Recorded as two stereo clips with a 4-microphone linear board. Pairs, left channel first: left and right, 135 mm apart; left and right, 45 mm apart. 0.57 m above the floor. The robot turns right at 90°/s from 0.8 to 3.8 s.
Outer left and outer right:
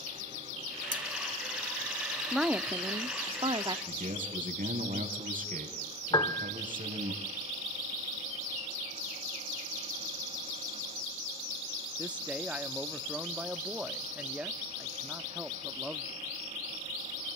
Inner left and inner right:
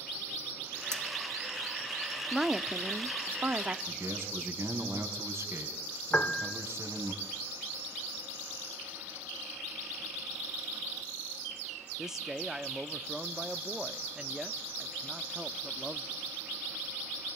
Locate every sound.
0.9 s cutlery clinking: 70° right (ahead or behind), 1.8 m; by 1.0 s 80° right, 1.8 m
2.3 s a woman speaking: straight behind, 0.8 m; by 3.8 s 50° right, 0.8 m
3.9 s a man speaking: 70° right (ahead or behind), 4.5 m
6.1 s a piano: 30° left (ahead or behind), 1.0 m
12.0 s a man speaking: 10° right (ahead or behind), 0.6 m